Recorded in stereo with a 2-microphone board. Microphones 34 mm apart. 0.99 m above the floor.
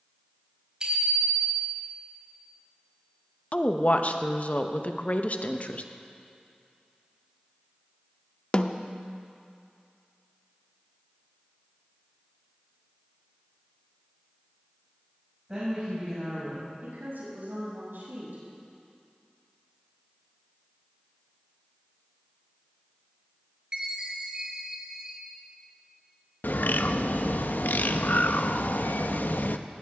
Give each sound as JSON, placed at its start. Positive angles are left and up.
{"t": 0.8, "sound": "a bicycle bell", "side_deg": -30, "distance_m": 4.0}
{"t": 3.5, "sound": "a woman speaking", "side_deg": 50, "distance_m": 0.9}
{"t": 8.5, "sound": "a snare drum", "side_deg": 35, "distance_m": 0.6}
{"t": 15.5, "sound": "a woman speaking", "side_deg": -30, "distance_m": 5.0}
{"t": 16.8, "sound": "a woman speaking", "side_deg": -85, "distance_m": 7.0}
{"t": 23.7, "sound": "a chime", "side_deg": -20, "distance_m": 2.5}
{"t": 26.4, "sound": "a bird", "side_deg": 70, "distance_m": 0.5}